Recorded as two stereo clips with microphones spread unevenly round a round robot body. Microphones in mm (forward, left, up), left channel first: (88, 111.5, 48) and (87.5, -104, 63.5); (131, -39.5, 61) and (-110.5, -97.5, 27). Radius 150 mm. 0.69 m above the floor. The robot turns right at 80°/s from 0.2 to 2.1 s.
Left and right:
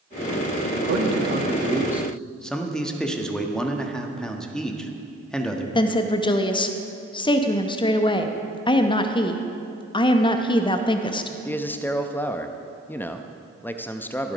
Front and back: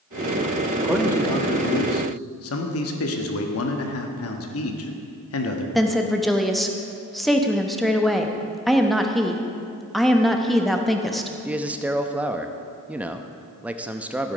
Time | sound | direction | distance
0.8 | a man speaking | 100° right | 1.4 m
5.8 | a woman speaking | 115° left | 0.8 m
11.4 | a man speaking | 140° left | 0.6 m